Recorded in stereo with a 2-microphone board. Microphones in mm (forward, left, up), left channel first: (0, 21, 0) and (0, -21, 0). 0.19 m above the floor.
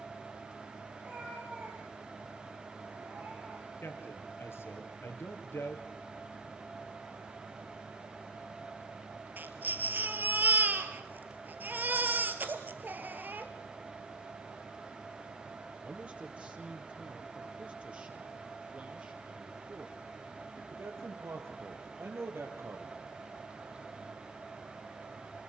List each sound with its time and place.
0.9 s a cat meowing: 30° right (ahead or behind), 8.5 m
3.8 s a man speaking: 70° left (ahead or behind), 4.5 m
9.4 s a baby crying: 45° right (ahead or behind), 2.5 m
15.8 s a man speaking: 30° right (ahead or behind), 4 m
20.7 s a man speaking: 75° right (ahead or behind), 5.5 m